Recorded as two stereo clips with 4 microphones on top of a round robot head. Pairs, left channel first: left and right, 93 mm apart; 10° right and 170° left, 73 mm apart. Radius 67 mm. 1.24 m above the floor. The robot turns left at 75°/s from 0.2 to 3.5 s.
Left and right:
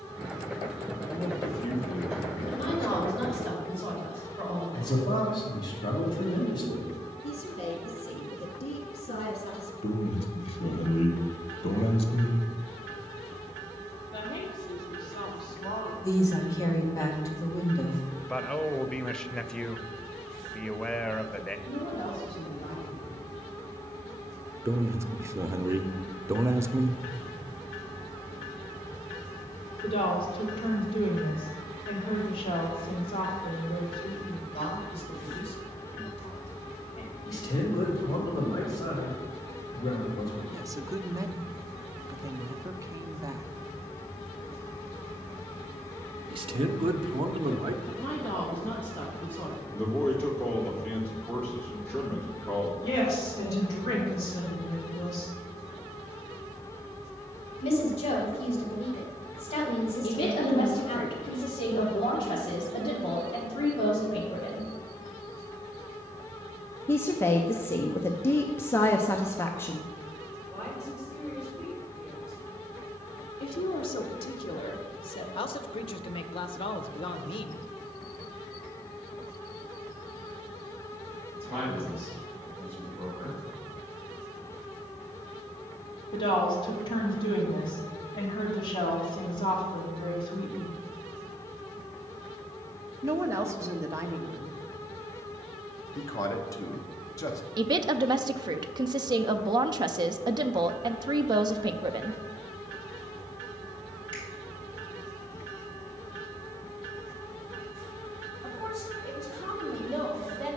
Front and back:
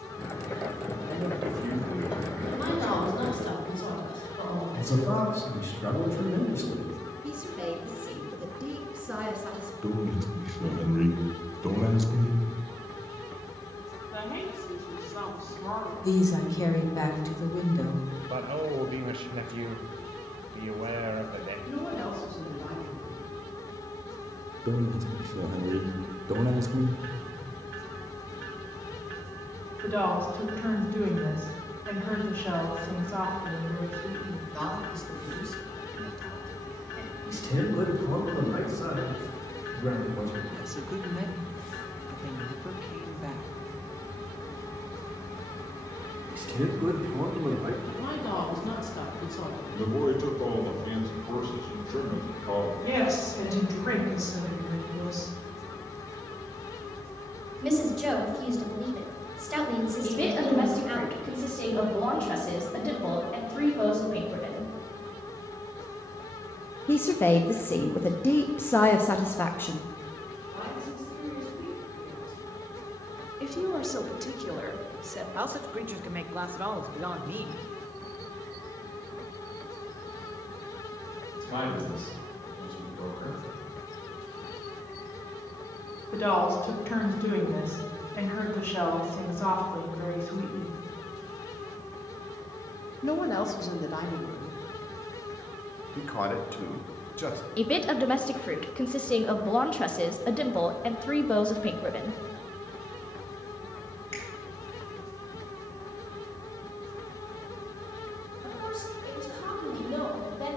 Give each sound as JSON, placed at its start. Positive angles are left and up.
{"t": 1.1, "sound": "a man speaking", "azimuth_deg": 170, "distance_m": 1.8}
{"t": 2.5, "sound": "a woman speaking", "azimuth_deg": 60, "distance_m": 3.0}
{"t": 4.7, "sound": "a man speaking", "azimuth_deg": 40, "distance_m": 2.0}
{"t": 7.2, "sound": "a woman speaking", "azimuth_deg": 90, "distance_m": 1.8}
{"t": 9.8, "sound": "a man speaking", "azimuth_deg": 80, "distance_m": 1.3}
{"t": 14.1, "sound": "a woman speaking", "azimuth_deg": 40, "distance_m": 2.0}
{"t": 16.0, "sound": "a woman speaking", "azimuth_deg": 30, "distance_m": 1.3}
{"t": 18.3, "sound": "a man speaking", "azimuth_deg": 175, "distance_m": 0.5}
{"t": 21.7, "sound": "a woman speaking", "azimuth_deg": 50, "distance_m": 2.0}
{"t": 24.6, "sound": "a man speaking", "azimuth_deg": -150, "distance_m": 0.6}
{"t": 29.8, "sound": "a woman speaking", "azimuth_deg": 50, "distance_m": 2.5}
{"t": 34.5, "sound": "a man speaking", "azimuth_deg": 70, "distance_m": 2.0}
{"t": 37.3, "sound": "a man speaking", "azimuth_deg": 30, "distance_m": 2.5}
{"t": 40.5, "sound": "a woman speaking", "azimuth_deg": -115, "distance_m": 0.6}
{"t": 46.3, "sound": "a man speaking", "azimuth_deg": -120, "distance_m": 0.6}
{"t": 47.9, "sound": "a woman speaking", "azimuth_deg": 15, "distance_m": 1.5}
{"t": 49.7, "sound": "a man speaking", "azimuth_deg": 15, "distance_m": 1.9}
{"t": 52.8, "sound": "a woman speaking", "azimuth_deg": 30, "distance_m": 3.5}
{"t": 57.6, "sound": "a woman speaking", "azimuth_deg": 75, "distance_m": 2.0}
{"t": 60.0, "sound": "a woman speaking", "azimuth_deg": 60, "distance_m": 1.4}
{"t": 66.9, "sound": "a woman speaking", "azimuth_deg": 35, "distance_m": 0.5}
{"t": 70.5, "sound": "a woman speaking", "azimuth_deg": -5, "distance_m": 3.5}
{"t": 73.4, "sound": "a woman speaking", "azimuth_deg": 75, "distance_m": 0.9}
{"t": 75.3, "sound": "a man speaking", "azimuth_deg": 105, "distance_m": 0.7}
{"t": 81.3, "sound": "a man speaking", "azimuth_deg": -20, "distance_m": 3.5}
{"t": 86.1, "sound": "a woman speaking", "azimuth_deg": 45, "distance_m": 2.0}
{"t": 93.0, "sound": "a woman speaking", "azimuth_deg": -35, "distance_m": 0.8}
{"t": 96.0, "sound": "a man speaking", "azimuth_deg": 40, "distance_m": 0.9}
{"t": 97.6, "sound": "a woman speaking", "azimuth_deg": -80, "distance_m": 0.5}
{"t": 104.1, "sound": "a finger snap", "azimuth_deg": 40, "distance_m": 3.0}
{"t": 108.4, "sound": "a woman speaking", "azimuth_deg": 0, "distance_m": 3.0}